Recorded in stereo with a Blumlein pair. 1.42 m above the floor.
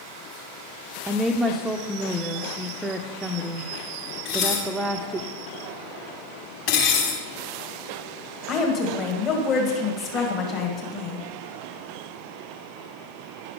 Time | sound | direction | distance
1.1 | a woman speaking | 5° right | 0.6 m
4.2 | dishes clattering | 45° left | 1.6 m
8.5 | a woman speaking | 30° left | 1.6 m